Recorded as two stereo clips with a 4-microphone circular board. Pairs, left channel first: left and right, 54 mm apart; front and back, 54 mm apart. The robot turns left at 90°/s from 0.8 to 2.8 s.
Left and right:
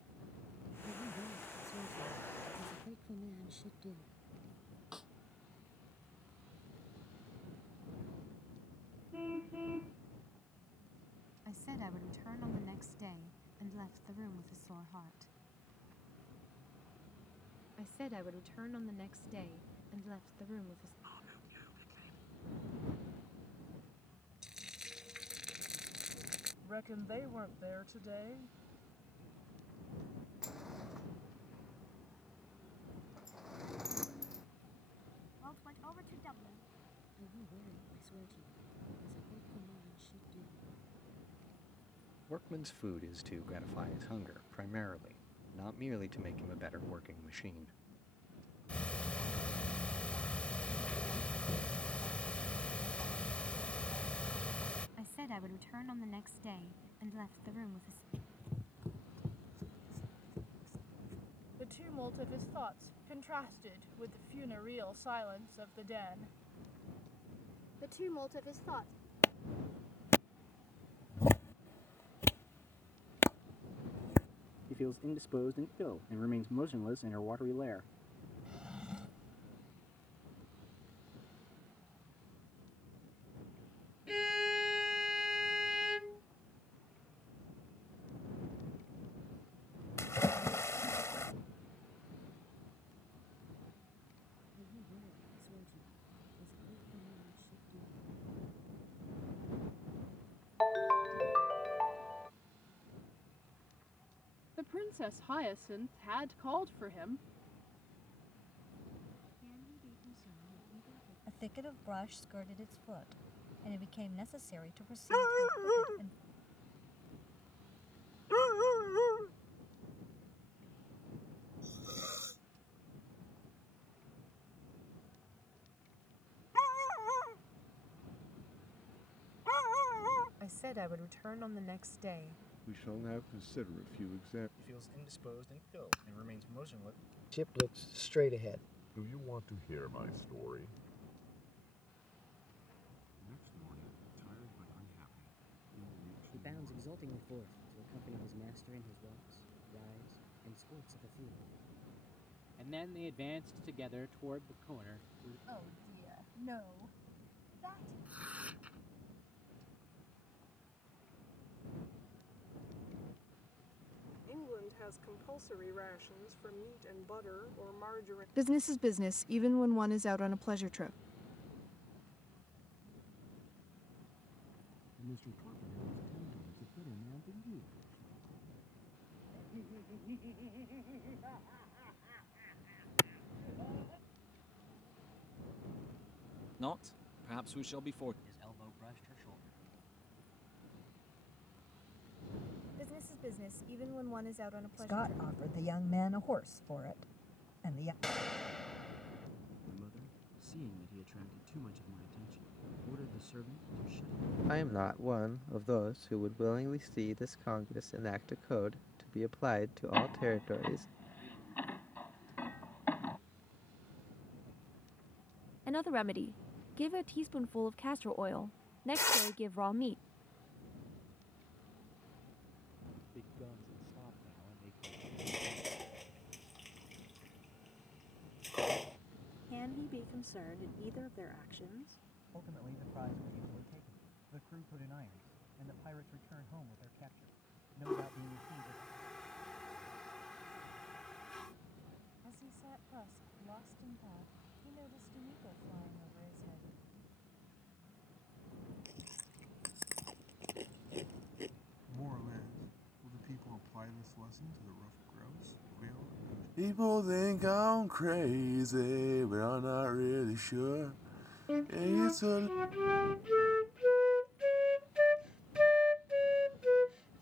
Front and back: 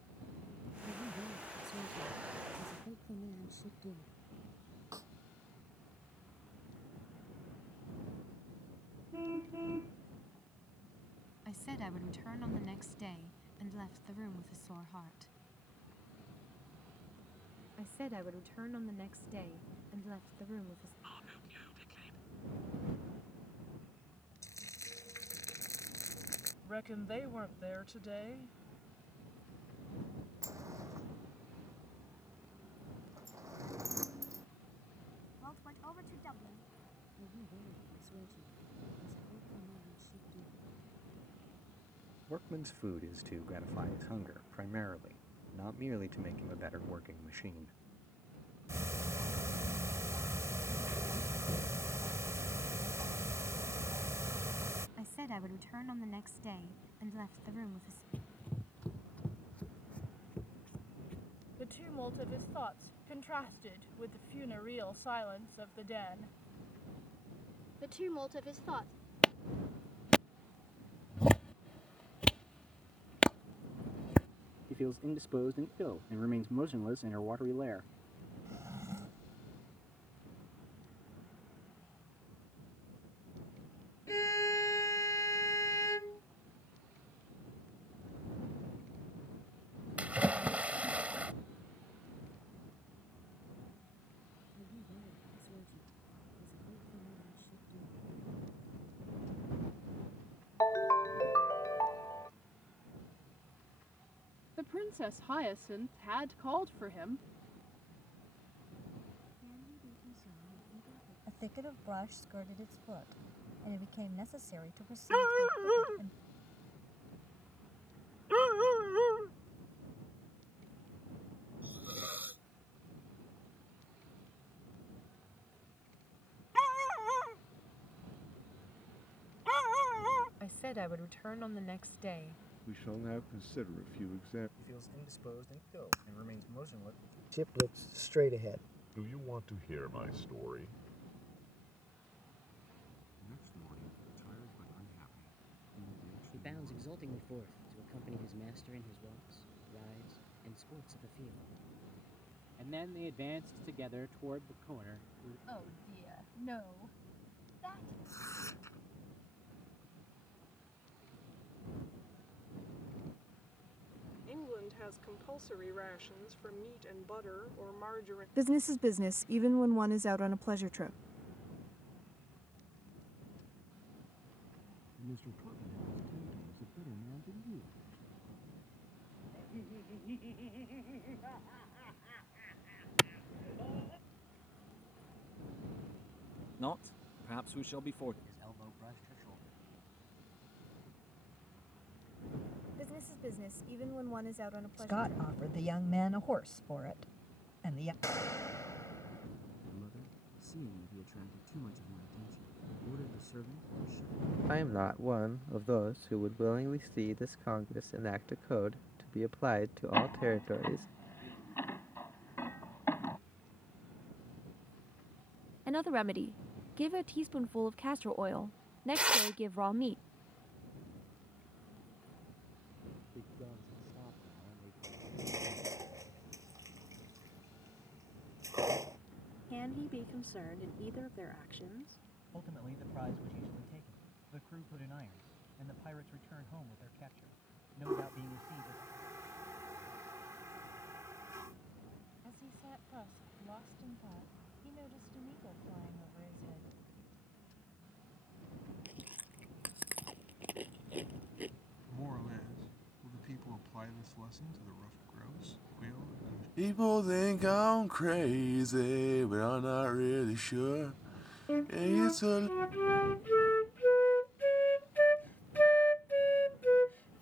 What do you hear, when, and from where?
0.8 s a woman speaking: 170° left; by 4.1 s 10° right
4.9 s a snare drum: 170° right
9.1 s a car horn: 150° right
11.4 s a woman speaking: 90° right
17.8 s a woman speaking: 155° right
21.0 s whispering: 100° right
24.4 s frying: 10° right
26.6 s a woman speaking: 95° right
30.4 s a sliding door: 170° right
35.4 s a woman speaking: 35° left
37.2 s a woman speaking: 170° left
42.3 s a man speaking: 175° right
48.7 s ticking: 155° left
55.0 s a woman speaking: 140° right
58.1 s running footsteps: 45° right; by 61.3 s 70° right
61.6 s a woman speaking: 50° right
67.8 s a woman speaking: 105° left
69.2 s a clap: 70° left
74.7 s a man speaking: 130° left
78.5 s a drawer: 160° right
84.1 s a violin: 10° right
90.0 s a splash: 115° left
94.5 s a woman speaking: 50° right
100.6 s a ringtone: straight ahead
104.6 s a woman speaking: 135° right
109.4 s a woman speaking: straight behind
111.3 s a woman speaking: 175° left
115.1 s a dog barking: 115° left
121.6 s a hiss: 125° right
126.5 s a dog barking: 85° left
130.4 s a woman speaking: 60° right
132.7 s a man speaking: 35° left
134.6 s a man speaking: 5° left
135.9 s hammering: 160° right
137.3 s a man speaking: 165° left
138.9 s a man speaking: 105° left
143.2 s a man speaking: 40° right
146.3 s a man speaking: 105° right
152.6 s a man speaking: 160° right
155.5 s a woman speaking: 65° right
158.1 s tearing paper: 25° right
164.3 s a woman speaking: 70° left
168.4 s a woman speaking: 165° right
175.0 s a man speaking: 130° left
179.3 s laughter: 65° right
183.0 s a clap: 80° left
186.6 s a man speaking: 5° right
188.2 s a man speaking: straight behind
192.8 s a woman speaking: 135° right
194.8 s a woman speaking: 75° left
198.0 s a gunshot: 10° left
199.7 s a man speaking: 10° right
204.5 s a man speaking: 165° right
209.9 s a door slam: 40° left
215.7 s a woman speaking: 130° left
218.9 s tearing paper: 110° left
223.1 s a man speaking: straight behind
224.8 s cutlery clinking: 175° right
229.5 s a woman speaking: 55° left
232.3 s a man speaking: 100° right
237.8 s a toilet flushing: 170° left
242.2 s a woman speaking: 115° right
248.8 s chewing: 125° right
251.9 s a man speaking: 100° right
256.6 s singing: 85° right
261.5 s a flute: 25° right